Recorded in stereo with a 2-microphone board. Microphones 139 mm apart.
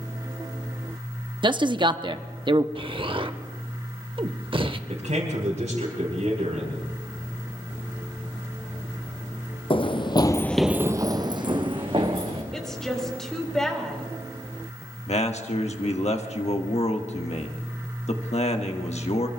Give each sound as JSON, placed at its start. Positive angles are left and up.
{"t": 1.4, "sound": "a man speaking", "side_deg": -35, "distance_m": 0.8}
{"t": 2.8, "sound": "an explosion", "side_deg": -35, "distance_m": 0.7}
{"t": 4.9, "sound": "a man speaking", "side_deg": -50, "distance_m": 4.5}
{"t": 9.7, "sound": "running footsteps", "side_deg": 40, "distance_m": 1.3}
{"t": 12.5, "sound": "a woman speaking", "side_deg": 5, "distance_m": 3.5}
{"t": 15.1, "sound": "a man speaking", "side_deg": 50, "distance_m": 1.3}